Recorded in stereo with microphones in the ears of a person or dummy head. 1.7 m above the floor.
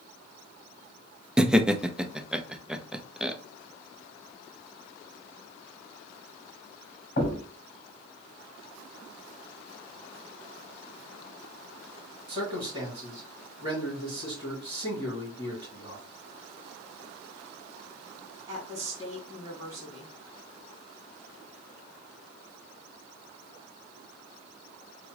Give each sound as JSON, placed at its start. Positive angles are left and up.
{"t": 1.4, "sound": "laughter", "side_deg": 0, "distance_m": 0.6}
{"t": 7.2, "sound": "a thud", "side_deg": 35, "distance_m": 1.7}
{"t": 12.3, "sound": "a man speaking", "side_deg": -35, "distance_m": 3.0}
{"t": 18.5, "sound": "a woman speaking", "side_deg": -25, "distance_m": 2.5}